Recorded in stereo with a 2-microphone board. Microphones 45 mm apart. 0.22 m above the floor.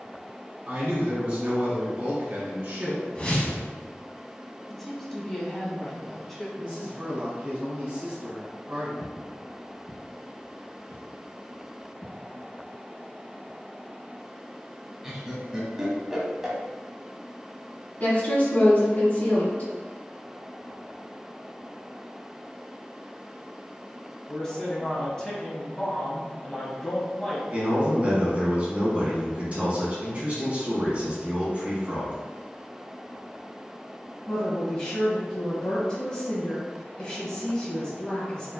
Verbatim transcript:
I knew there was no other bulkhead in the ship. It seems to be a handwriting note. Missus Verloc, his only sister at the party. Dexter's modes of concealment. We're sitting on a ticking bomb, and I don't like In all the meadow there was nobody who could tell such interesting stories as the old tree frog. Mother will be sure you are burnt to a cinder if she sees you as black as that.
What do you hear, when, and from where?
0.7 s a man speaking: 25° right (ahead or behind), 1.5 m
3.1 s a whoosh: 25° left (ahead or behind), 0.8 m
4.7 s a woman speaking: 5° left (ahead or behind), 1.1 m
6.6 s a man speaking: 25° right (ahead or behind), 1.1 m
9.0 s footsteps: 65° left (ahead or behind), 0.7 m; by 12.3 s 35° left (ahead or behind), 1.6 m
15.0 s laughter: 10° right (ahead or behind), 1.0 m
18.0 s a woman speaking: 35° left (ahead or behind), 1.6 m
24.3 s a man speaking: 15° left (ahead or behind), 1.1 m
27.5 s a man speaking: 30° right (ahead or behind), 1.8 m
34.3 s a woman speaking: 20° left (ahead or behind), 0.9 m